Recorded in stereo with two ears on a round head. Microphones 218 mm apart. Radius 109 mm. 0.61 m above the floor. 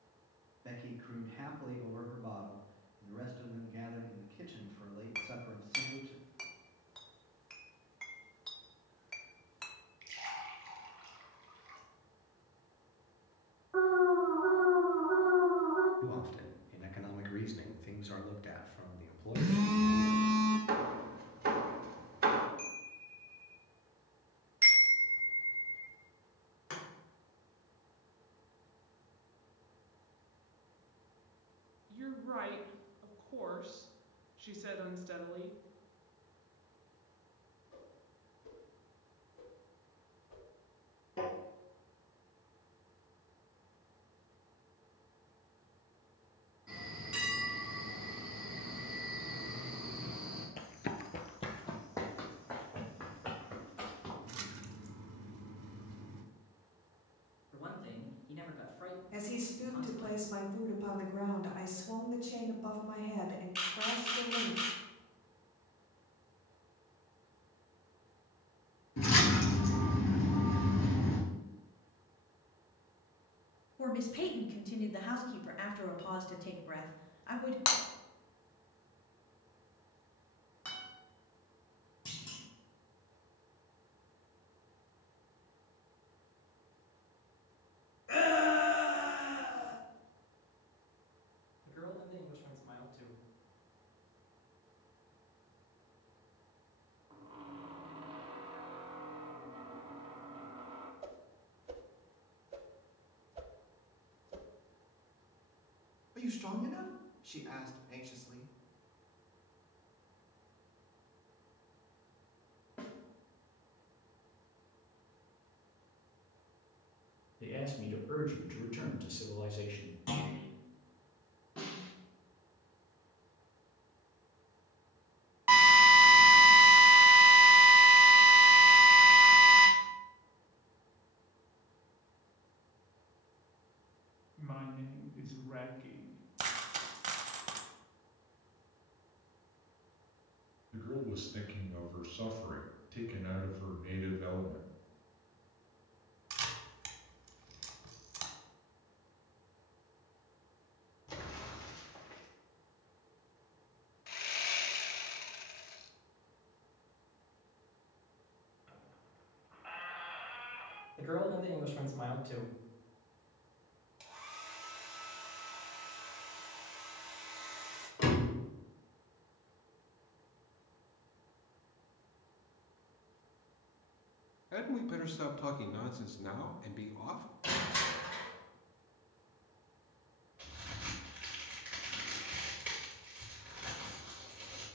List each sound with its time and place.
0.6 s a man speaking: 15° right (ahead or behind), 1.5 m
5.2 s a clink: 5° left (ahead or behind), 0.8 m
10.0 s a splash: 45° right (ahead or behind), 1.9 m
13.7 s an alarm: 10° right (ahead or behind), 1.5 m
16.0 s a man speaking: 50° left (ahead or behind), 1.1 m
19.4 s a phone buzzing: 75° right (ahead or behind), 1.2 m
20.7 s hammering: 40° right (ahead or behind), 0.8 m
22.6 s a chime: 5° left (ahead or behind), 1.3 m
24.6 s a chime: 10° right (ahead or behind), 1.4 m
26.7 s chopping: 55° left (ahead or behind), 1.9 m
31.9 s a woman speaking: 50° right (ahead or behind), 0.8 m
37.7 s a whoosh: 60° left (ahead or behind), 3.5 m
41.2 s tapping: 25° left (ahead or behind), 2.5 m
46.7 s a bell: 5° right (ahead or behind), 1.7 m
50.6 s running footsteps: 35° left (ahead or behind), 0.8 m; by 54.1 s 5° left (ahead or behind), 4.5 m
54.2 s a splash: 60° right (ahead or behind), 0.8 m
57.5 s a man speaking: 50° left (ahead or behind), 1.7 m
59.1 s a woman speaking: 30° left (ahead or behind), 2.5 m
63.5 s a camera shutter: centre (ahead or behind), 2.5 m
69.0 s a splash: 70° left (ahead or behind), 2.5 m
73.8 s a woman speaking: 40° left (ahead or behind), 1.2 m
77.7 s breaking glass: 60° left (ahead or behind), 0.8 m
80.7 s a guitar: 10° left (ahead or behind), 3 m
82.0 s a clunk: 20° left (ahead or behind), 1.4 m
88.1 s a shout: 60° left (ahead or behind), 2.5 m
91.7 s a man speaking: 75° left (ahead or behind), 3 m
97.1 s a squeak: 20° right (ahead or behind), 0.7 m
101.0 s a whoosh: 25° right (ahead or behind), 0.5 m
106.2 s a man speaking: centre (ahead or behind), 1.8 m
112.8 s a snare drum: 5° left (ahead or behind), 1.4 m
117.4 s a man speaking: 35° left (ahead or behind), 1.9 m
120.1 s a clunk: 50° left (ahead or behind), 3 m
121.6 s a snare drum: 5° left (ahead or behind), 3.5 m
125.5 s a drill: 10° right (ahead or behind), 1.1 m
134.4 s a woman speaking: 5° left (ahead or behind), 1.1 m
136.4 s a dropped coin: 30° right (ahead or behind), 0.6 m
140.7 s a man speaking: 40° right (ahead or behind), 1.5 m
146.3 s a camera shutter: 80° right, 1.1 m
151.1 s an explosion: 15° left (ahead or behind), 1.3 m
154.1 s sawing: 40° left (ahead or behind), 0.5 m
158.7 s a squeak: centre (ahead or behind), 0.6 m
161.0 s a man speaking: 10° left (ahead or behind), 2.5 m
164.0 s a hair dryer: 5° right (ahead or behind), 1.1 m
168.0 s a door slam: 50° left (ahead or behind), 1.6 m
174.5 s a man speaking: 45° left (ahead or behind), 0.8 m
177.4 s crushing: 10° left (ahead or behind), 2.5 m
180.4 s a crack: 5° right (ahead or behind), 2.5 m